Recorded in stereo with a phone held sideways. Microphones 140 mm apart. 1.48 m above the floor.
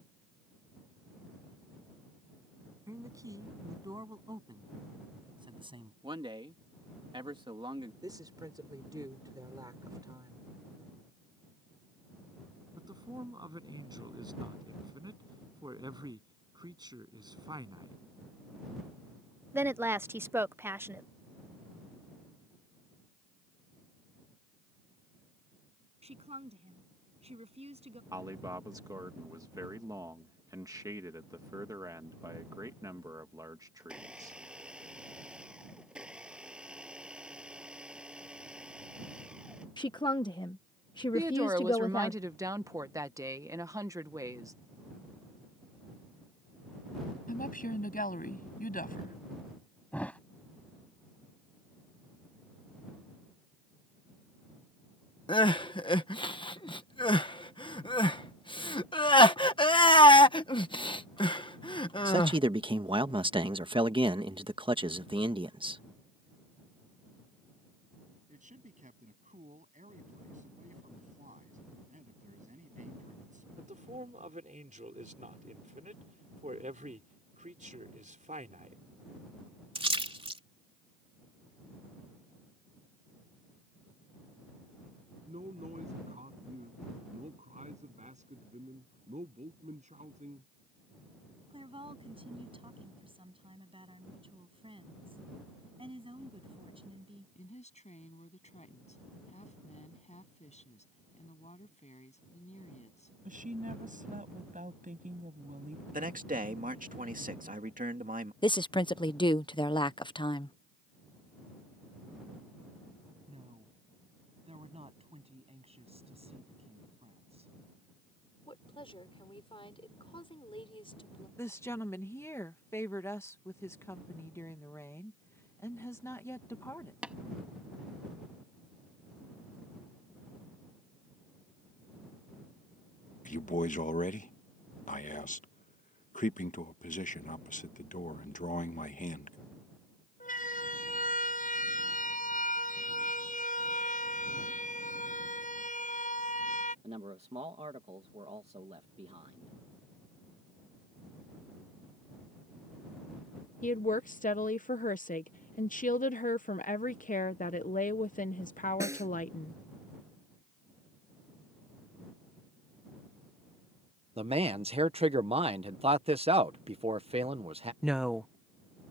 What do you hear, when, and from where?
2.9 s a man speaking: 25° right (ahead or behind); by 5.9 s 40° right (ahead or behind)
6.0 s a man speaking: 35° right (ahead or behind)
8.0 s a woman speaking: 30° right (ahead or behind)
12.8 s a man speaking: 30° right (ahead or behind)
19.5 s a woman speaking: 15° right (ahead or behind)
26.0 s a woman speaking: 45° right (ahead or behind)
28.1 s a man speaking: 25° right (ahead or behind)
33.8 s a blender: 5° right (ahead or behind)
39.8 s a woman speaking: 30° left (ahead or behind)
41.1 s a woman speaking: 25° right (ahead or behind)
47.3 s a woman speaking: 85° left
49.9 s a thud: 10° left (ahead or behind)
55.3 s crying: 35° left (ahead or behind)
62.0 s a man speaking: 35° right (ahead or behind)
68.3 s a man speaking: 65° right (ahead or behind)
73.6 s a man speaking: 65° right (ahead or behind)
79.8 s a splash: 40° right (ahead or behind)
85.3 s a man speaking: 60° right (ahead or behind)
91.5 s a woman speaking: 40° right (ahead or behind)
97.3 s a woman speaking: 55° left (ahead or behind)
103.2 s a woman speaking: 65° right (ahead or behind)
105.9 s a man speaking: 75° right (ahead or behind)
108.4 s a woman speaking: 35° left (ahead or behind)
113.3 s a woman speaking: 45° right (ahead or behind)
118.5 s a woman speaking: 40° left (ahead or behind)
121.4 s a woman speaking: 20° left (ahead or behind)
127.0 s tapping: 10° right (ahead or behind)
133.2 s a man speaking: 65° left (ahead or behind)
140.2 s a siren: 70° left (ahead or behind); by 146.7 s 65° left (ahead or behind)
146.8 s a man speaking: 45° right (ahead or behind)
153.6 s a woman speaking: 70° left (ahead or behind)
158.8 s a snare drum: 20° right (ahead or behind)
164.2 s a man speaking: 45° right (ahead or behind)
167.8 s a woman speaking: 5° right (ahead or behind)